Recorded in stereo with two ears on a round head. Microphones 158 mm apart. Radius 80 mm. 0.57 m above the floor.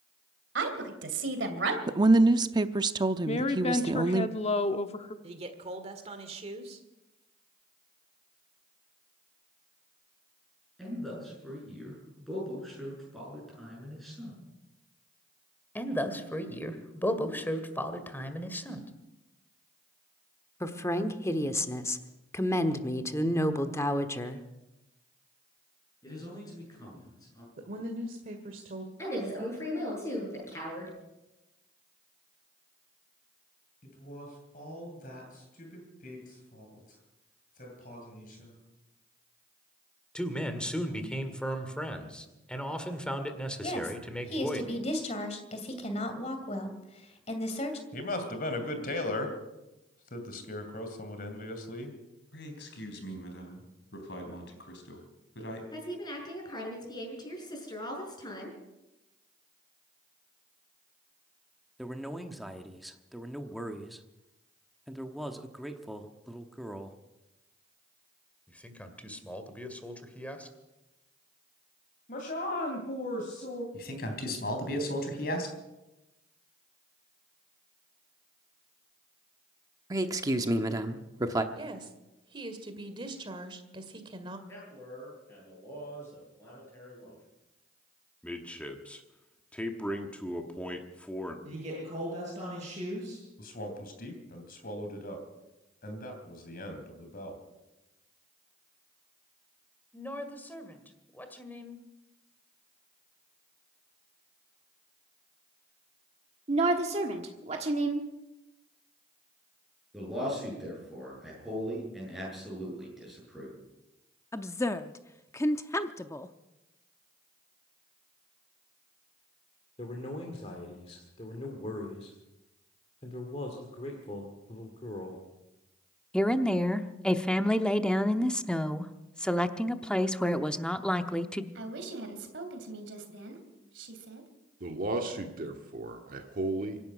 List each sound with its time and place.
0.6 s a woman speaking: 70° right (ahead or behind), 2.5 m; by 1.8 s 75° right (ahead or behind), 2.5 m
1.9 s a woman speaking: 25° right (ahead or behind), 0.6 m
3.3 s a woman speaking: 35° left (ahead or behind), 1.0 m
5.2 s a man speaking: 35° right (ahead or behind), 1.9 m
10.8 s a man speaking: centre (ahead or behind), 8 m
15.8 s a man speaking: 10° left (ahead or behind), 1.9 m
20.6 s a woman speaking: 15° left (ahead or behind), 1.3 m
26.0 s a man speaking: 20° left (ahead or behind), 8.5 m
27.6 s a woman speaking: 50° right (ahead or behind), 1.7 m
29.0 s a woman speaking: 15° left (ahead or behind), 9.5 m
33.8 s a man speaking: 45° left (ahead or behind), 9 m
40.1 s a man speaking: 5° left (ahead or behind), 2 m
43.6 s a woman speaking: 35° left (ahead or behind), 2.5 m
47.9 s a man speaking: 50° left (ahead or behind), 2.5 m
52.3 s a man speaking: 65° left (ahead or behind), 4 m
55.7 s a woman speaking: 25° left (ahead or behind), 6 m
61.8 s a man speaking: centre (ahead or behind), 1.1 m
68.5 s a man speaking: 10° left (ahead or behind), 2 m
72.1 s a woman speaking: 50° left (ahead or behind), 3 m
73.7 s a man speaking: 55° left (ahead or behind), 3.5 m
79.9 s a man speaking: 20° right (ahead or behind), 1.0 m
81.5 s a woman speaking: 25° right (ahead or behind), 1.8 m
84.5 s a man speaking: 15° left (ahead or behind), 9 m
88.2 s a man speaking: 5° left (ahead or behind), 1.3 m
91.5 s a man speaking: 25° right (ahead or behind), 7.5 m
93.4 s a man speaking: 55° left (ahead or behind), 3.5 m
99.9 s a woman speaking: 10° left (ahead or behind), 1.9 m
106.5 s a woman speaking: 35° right (ahead or behind), 1.4 m
109.9 s a man speaking: centre (ahead or behind), 8 m
114.3 s a woman speaking: 15° left (ahead or behind), 0.6 m
119.8 s a man speaking: 35° left (ahead or behind), 2 m
126.1 s a woman speaking: 5° left (ahead or behind), 0.8 m
131.6 s a woman speaking: 70° right (ahead or behind), 2.5 m
134.6 s a man speaking: 50° right (ahead or behind), 1.5 m